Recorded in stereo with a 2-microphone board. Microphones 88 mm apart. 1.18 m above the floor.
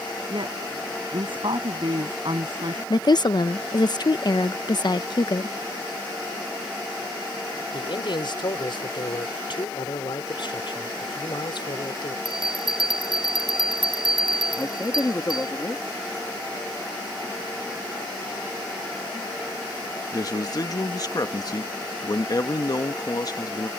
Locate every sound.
0.3 s a woman speaking: 70° right (ahead or behind)
2.9 s a woman speaking: 55° left (ahead or behind)
7.7 s a man speaking: 65° left (ahead or behind)
12.2 s a bell: 75° right (ahead or behind)
14.5 s a man speaking: 30° left (ahead or behind)
20.1 s a man speaking: 45° left (ahead or behind)